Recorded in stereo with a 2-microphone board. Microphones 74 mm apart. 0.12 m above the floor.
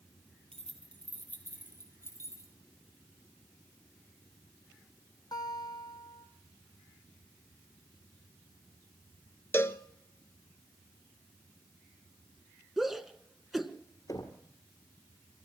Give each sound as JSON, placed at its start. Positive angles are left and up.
{"t": 0.5, "sound": "keys jangling", "side_deg": 5, "distance_m": 2.0}
{"t": 5.3, "sound": "a guitar", "side_deg": 60, "distance_m": 3.0}
{"t": 9.5, "sound": "a cowbell", "side_deg": 30, "distance_m": 0.6}
{"t": 12.8, "sound": "a shout", "side_deg": 0, "distance_m": 1.4}
{"t": 14.1, "sound": "knocking", "side_deg": 50, "distance_m": 2.0}